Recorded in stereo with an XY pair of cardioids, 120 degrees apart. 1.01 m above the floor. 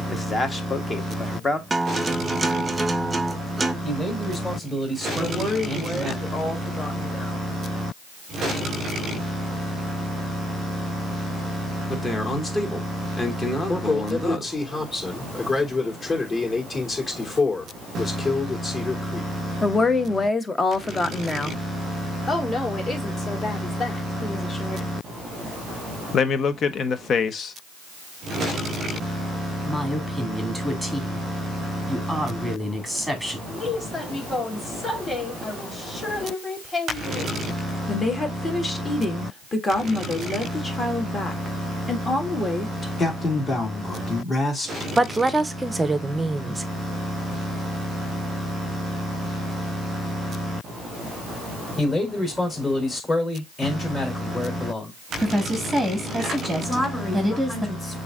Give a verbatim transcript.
This is Ash Boatgate with Michael Brown. He laid the responsibility squarely in his lap. All forgotten now. But they are unstable and cannot Corporal go Edward C. Hobson, a graduate of Trinity in eighteen sixty-four, was killed at Cedar Creek. Her worrying ways were all forgotten now. Oh no, it isn't so bad as that, he was assured. Let me look it in the face. My opinion to a T. You are really an exception. Please let me go, and someday I will surely repay you. When they had finished eating, the godmother led the child back, and on the way, Captain Baumgarten rasped. But let us consider the means. He laid the responsibility squarely and dramatically where it belonged. Professor Sayce has suggested that it is the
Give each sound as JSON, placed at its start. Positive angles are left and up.
{"t": 0.1, "sound": "a man speaking", "azimuth_deg": 20, "distance_m": 1.1}
{"t": 1.7, "sound": "a guitar", "azimuth_deg": -15, "distance_m": 0.6}
{"t": 3.8, "sound": "a man speaking", "azimuth_deg": 20, "distance_m": 3.5}
{"t": 5.2, "sound": "a woman speaking", "azimuth_deg": 15, "distance_m": 1.6}
{"t": 11.9, "sound": "a man speaking", "azimuth_deg": 25, "distance_m": 1.8}
{"t": 13.7, "sound": "a man speaking", "azimuth_deg": 35, "distance_m": 3.0}
{"t": 19.6, "sound": "a woman speaking", "azimuth_deg": 20, "distance_m": 0.8}
{"t": 22.3, "sound": "a woman speaking", "azimuth_deg": 30, "distance_m": 3.0}
{"t": 26.1, "sound": "a man speaking", "azimuth_deg": 50, "distance_m": 0.8}
{"t": 29.6, "sound": "a woman speaking", "azimuth_deg": 5, "distance_m": 2.0}
{"t": 33.5, "sound": "a woman speaking", "azimuth_deg": 15, "distance_m": 3.5}
{"t": 37.9, "sound": "a woman speaking", "azimuth_deg": 25, "distance_m": 1.7}
{"t": 43.0, "sound": "a man speaking", "azimuth_deg": 30, "distance_m": 2.5}
{"t": 45.0, "sound": "a woman speaking", "azimuth_deg": -15, "distance_m": 0.7}
{"t": 51.8, "sound": "a man speaking", "azimuth_deg": 30, "distance_m": 3.5}
{"t": 55.2, "sound": "a woman speaking", "azimuth_deg": -5, "distance_m": 1.5}
{"t": 56.7, "sound": "a woman speaking", "azimuth_deg": 25, "distance_m": 3.5}